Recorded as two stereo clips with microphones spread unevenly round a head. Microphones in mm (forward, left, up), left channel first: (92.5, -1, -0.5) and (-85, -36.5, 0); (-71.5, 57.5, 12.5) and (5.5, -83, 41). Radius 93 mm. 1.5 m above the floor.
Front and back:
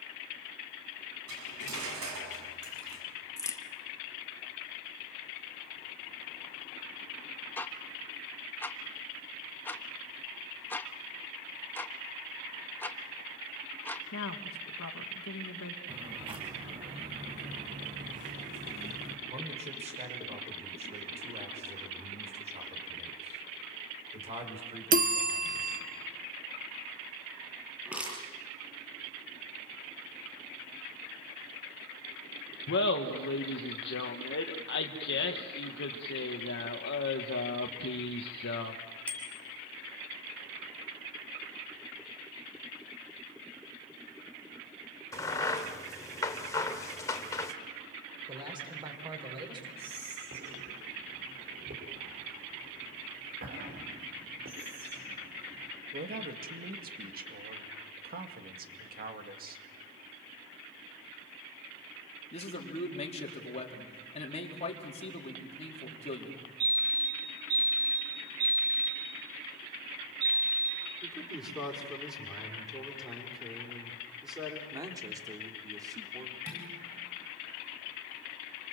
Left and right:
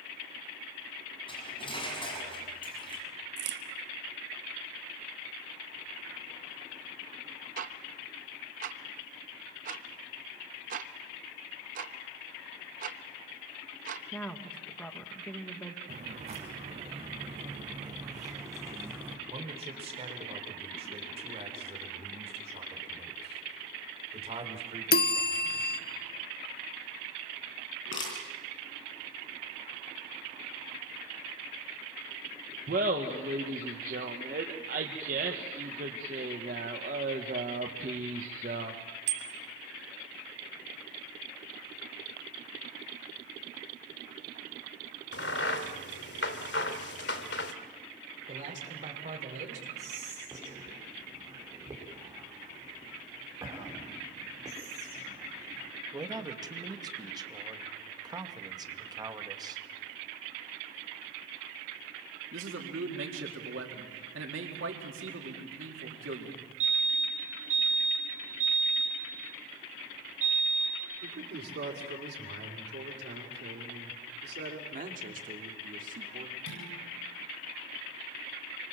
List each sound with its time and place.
1.3 s cutlery clinking: straight behind, 6 m
3.4 s a crack: 60° right, 1.8 m
7.6 s ticking: 65° right, 1.1 m
14.1 s a woman speaking: 35° left, 1.7 m
15.9 s footsteps: 105° right, 6 m; by 19.2 s 135° right, 5 m
19.3 s a man speaking: 115° right, 5 m
24.9 s a bell: 140° left, 1.2 m
27.9 s crushing: 110° left, 9.5 m
32.7 s laughter: 15° right, 1.5 m
39.1 s a bicycle bell: 70° right, 3.5 m
45.1 s a crack: 85° left, 1.9 m
48.3 s a man speaking: 105° right, 6.5 m
49.8 s whispering: 130° right, 6 m
55.9 s a man speaking: 130° right, 2.5 m
62.3 s a man speaking: 45° right, 4 m
66.6 s a fire alarm: 110° right, 6.5 m
71.0 s a man speaking: 80° right, 5.5 m
74.7 s a man speaking: 100° right, 3.5 m
76.5 s dishes clattering: 115° left, 9 m